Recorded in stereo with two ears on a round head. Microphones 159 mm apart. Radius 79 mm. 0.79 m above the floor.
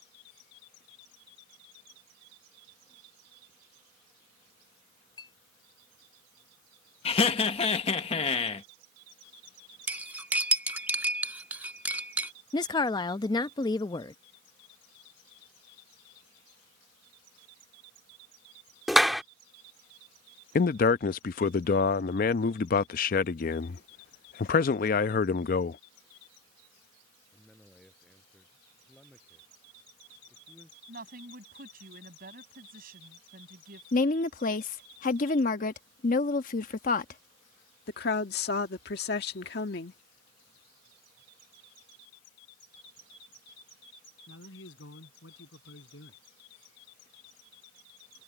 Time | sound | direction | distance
5.2 | a clink | 25° left (ahead or behind) | ?
7.0 | laughter | 35° left (ahead or behind) | ?
9.9 | cutlery clinking | 10° right (ahead or behind) | ?
12.5 | a woman speaking | 25° left (ahead or behind) | ?
18.9 | a clap | centre (ahead or behind) | ?
20.6 | a man speaking | 50° left (ahead or behind) | ?
27.3 | a man speaking | centre (ahead or behind) | ?
30.9 | a woman speaking | 55° right (ahead or behind) | ?
33.9 | a woman speaking | 50° left (ahead or behind) | ?
37.9 | a woman speaking | 60° left (ahead or behind) | ?
44.3 | a man speaking | 80° left | ?